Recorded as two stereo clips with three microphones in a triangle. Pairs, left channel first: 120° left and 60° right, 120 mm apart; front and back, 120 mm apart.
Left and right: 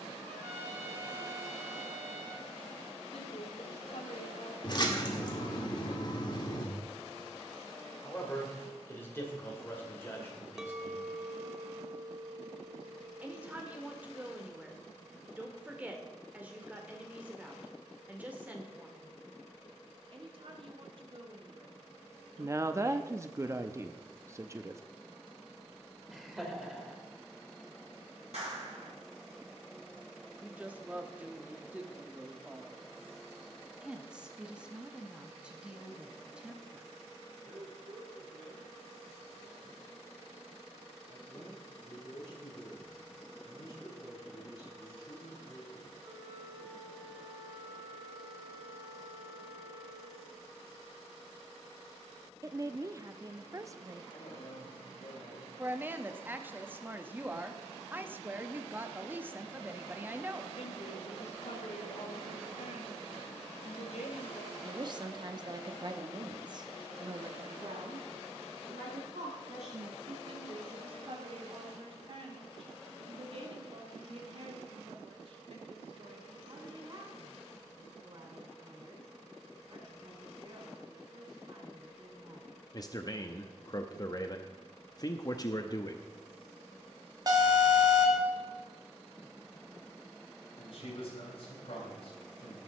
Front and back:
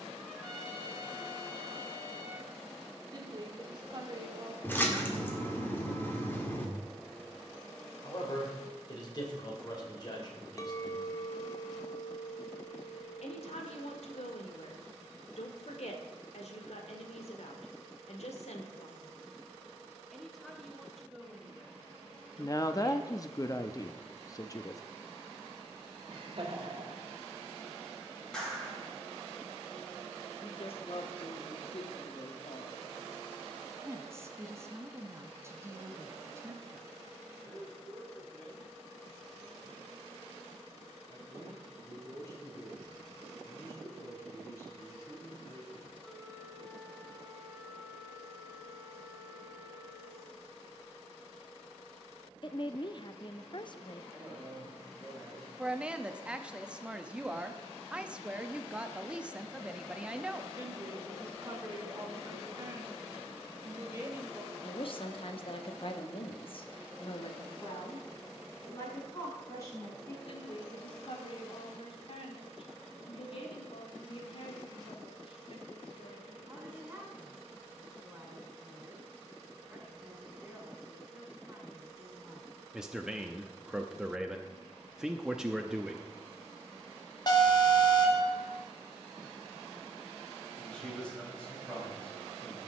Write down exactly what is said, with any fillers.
However, it is difficult for us to judge with these things. Anytime you want to go anywhere, don't forget, as you've got enemies about, and just send for them. Anytime you want to go anywhere. Now that is a good idea, said Judith. You just love to hit them really hard. Hence, it is not enough to deal with the temper. It made me happy in the first place. For a man that's actually as smart as you are, I swear you've got the least sense of anybody I know. I wish sometimes that I could brag on millions, murmured the Well, like a talk passionate. Secretly, the discovery of Oliver's parentage. The gaining for him, he inherited so much, and this story. How did it happen? Why, Henry, Fred began to hear of us for the first time in his young life. Mister Vane, croaked the raven, think what you are doing. And she was not surprised.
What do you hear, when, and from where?
0.2 s a trumpet: 80° right, 6 m
3.1 s a woman speaking: 130° left, 1.9 m
4.6 s a splash: 70° left, 1.8 m
8.0 s a man speaking: 50° left, 2.5 m
10.6 s a clink: 20° left, 0.6 m
13.2 s a woman speaking: 15° left, 1.9 m
20.1 s a woman speaking: 90° right, 2.0 m
22.4 s a woman speaking: 20° right, 0.7 m
26.1 s laughter: 145° right, 1.9 m
28.3 s a clap: 85° right, 3.5 m
30.4 s a woman speaking: 15° left, 1.2 m
33.8 s a woman speaking: 135° right, 1.1 m
37.4 s a man speaking: 80° right, 4 m
41.1 s a man speaking: 65° left, 5 m
46.0 s a flute: 100° right, 3 m
52.4 s a woman speaking: 10° right, 0.6 m
54.1 s a man speaking: 95° left, 4.5 m
55.6 s a woman speaking: 110° right, 0.7 m
60.6 s a woman speaking: 115° left, 2 m
64.6 s a woman speaking: 20° right, 1.0 m
67.6 s a woman speaking: 60° right, 5 m
70.3 s a woman speaking: 30° right, 2 m
76.5 s a woman speaking: 105° right, 5 m
82.7 s a man speaking: 100° left, 0.6 m
87.3 s an alarm: 25° right, 2 m
90.6 s a man speaking: 80° left, 3.5 m